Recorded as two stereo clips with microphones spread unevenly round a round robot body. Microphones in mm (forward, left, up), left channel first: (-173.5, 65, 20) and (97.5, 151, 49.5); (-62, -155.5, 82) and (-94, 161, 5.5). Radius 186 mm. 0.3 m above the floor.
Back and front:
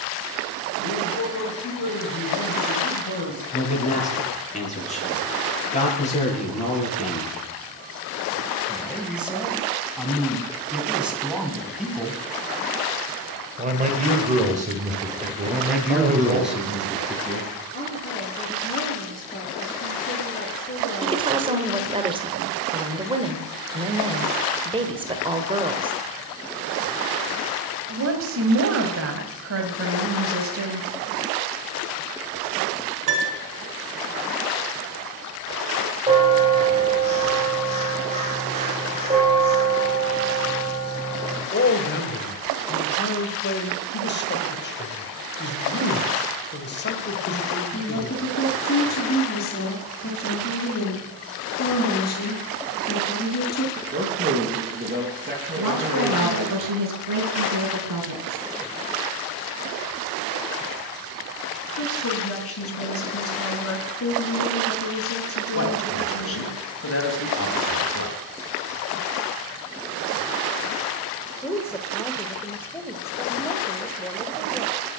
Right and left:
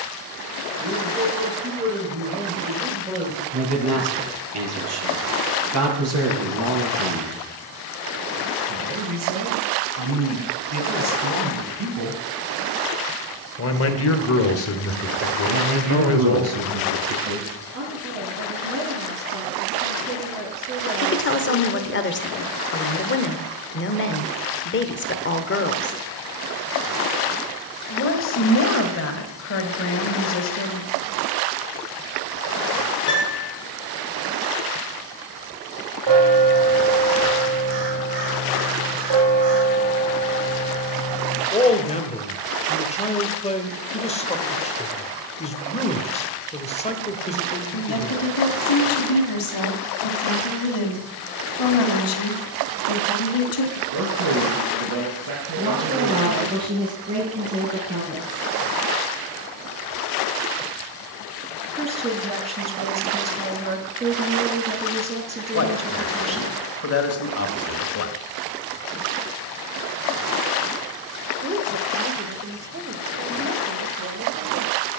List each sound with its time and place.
0.8 s a man speaking: 160° left, 6.5 m
3.5 s a man speaking: 135° left, 7 m
8.7 s a man speaking: 105° left, 3.5 m
13.6 s a man speaking: 45° right, 1.8 m
15.5 s a man speaking: 105° left, 5 m
17.7 s a woman speaking: 135° left, 6.5 m
21.0 s a woman speaking: 45° right, 1.4 m
27.9 s a woman speaking: 25° right, 1.9 m
33.1 s a piano: straight ahead, 3 m
36.1 s a bell: 85° left, 5.5 m
41.5 s a man speaking: 160° right, 2.0 m
47.7 s a woman speaking: 105° right, 3 m
53.8 s a man speaking: 75° left, 4.5 m
55.6 s a woman speaking: 20° left, 4.5 m
61.8 s a woman speaking: 160° left, 5 m
65.5 s a man speaking: 130° right, 2.5 m
71.4 s a woman speaking: 125° left, 1.7 m